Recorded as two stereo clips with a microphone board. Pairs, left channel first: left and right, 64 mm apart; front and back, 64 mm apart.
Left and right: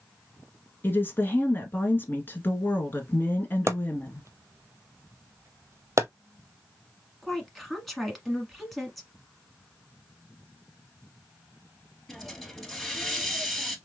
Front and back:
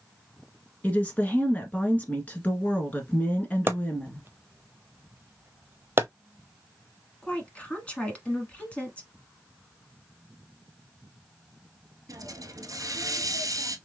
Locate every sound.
0.8 s a woman speaking: 55° left, 1.4 m
3.7 s chopping: 125° right, 0.6 m
7.2 s a woman speaking: 5° left, 1.1 m
12.1 s a hiss: 170° left, 1.0 m